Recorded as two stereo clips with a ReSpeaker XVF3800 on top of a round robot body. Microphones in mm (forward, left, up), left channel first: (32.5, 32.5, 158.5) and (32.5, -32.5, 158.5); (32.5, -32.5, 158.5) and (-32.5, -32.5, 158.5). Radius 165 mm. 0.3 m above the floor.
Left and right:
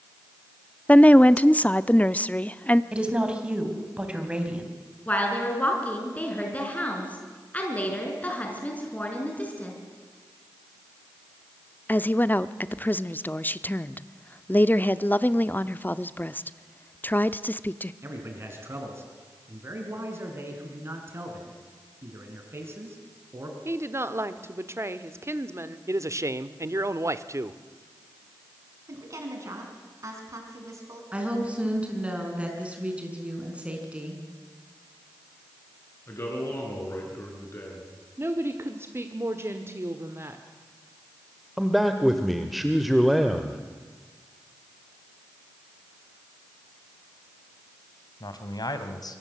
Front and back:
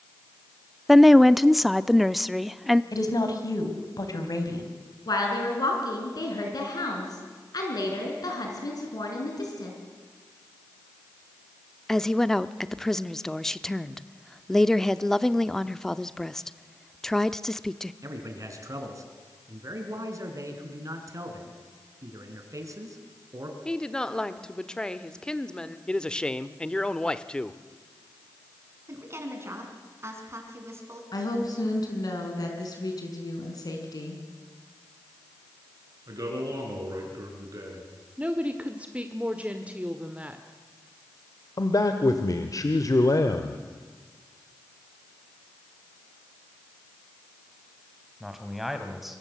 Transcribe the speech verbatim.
Then they went inside the nursery, and It is not you, but Arabian. While they were walking they heard the hounds, and later the huntsman's horn in the distance. As he went out at the prisoner's door, she turned, laid her head lovingly on her father's breast, tried to speak to him. Everybody has troubles, and very wise are they who do not tell them, either in their faces or... He did not like to betray his kinsman. It is a shame, and your own wife, too. Did we get him a job? Asked Patsy wistfully. I hope soon to know that this reaches you in safety. I got along all right during the day. Nobody could speak more genteel than that. Come back with me and choose your lamb. Not on the islands.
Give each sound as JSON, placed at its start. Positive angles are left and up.
{"t": 0.9, "sound": "a woman speaking", "azimuth_deg": 95, "distance_m": 0.9}
{"t": 2.9, "sound": "a woman speaking", "azimuth_deg": -15, "distance_m": 3.5}
{"t": 5.1, "sound": "a woman speaking", "azimuth_deg": 25, "distance_m": 5.5}
{"t": 11.9, "sound": "a woman speaking", "azimuth_deg": 75, "distance_m": 0.9}
{"t": 18.0, "sound": "a man speaking", "azimuth_deg": -145, "distance_m": 4.5}
{"t": 23.6, "sound": "a woman speaking", "azimuth_deg": -75, "distance_m": 1.5}
{"t": 25.9, "sound": "a man speaking", "azimuth_deg": -75, "distance_m": 1.2}
{"t": 28.9, "sound": "a woman speaking", "azimuth_deg": -130, "distance_m": 5.0}
{"t": 31.1, "sound": "a woman speaking", "azimuth_deg": -20, "distance_m": 5.5}
{"t": 36.1, "sound": "a man speaking", "azimuth_deg": 145, "distance_m": 6.0}
{"t": 38.2, "sound": "a woman speaking", "azimuth_deg": -115, "distance_m": 1.7}
{"t": 41.6, "sound": "a man speaking", "azimuth_deg": 0, "distance_m": 1.6}
{"t": 48.2, "sound": "a man speaking", "azimuth_deg": 95, "distance_m": 2.5}